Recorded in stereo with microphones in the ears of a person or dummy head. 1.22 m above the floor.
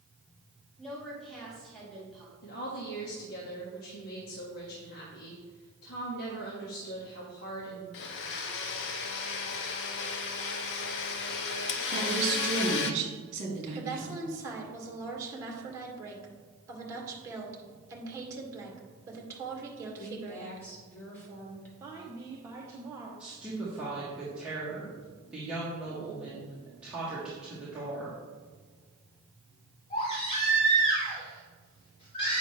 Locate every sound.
0.8 s a woman speaking: 5° left (ahead or behind), 2 m
2.4 s a woman speaking: 60° left (ahead or behind), 1.4 m
7.9 s a blender: 60° left (ahead or behind), 0.6 m
11.9 s a woman speaking: 35° right (ahead or behind), 2 m
13.8 s a woman speaking: 15° right (ahead or behind), 1.9 m
20.0 s a woman speaking: 10° left (ahead or behind), 2.5 m
21.8 s a woman speaking: 15° right (ahead or behind), 1.0 m
23.2 s a woman speaking: 5° right (ahead or behind), 1.6 m
29.9 s a baby crying: 35° left (ahead or behind), 3 m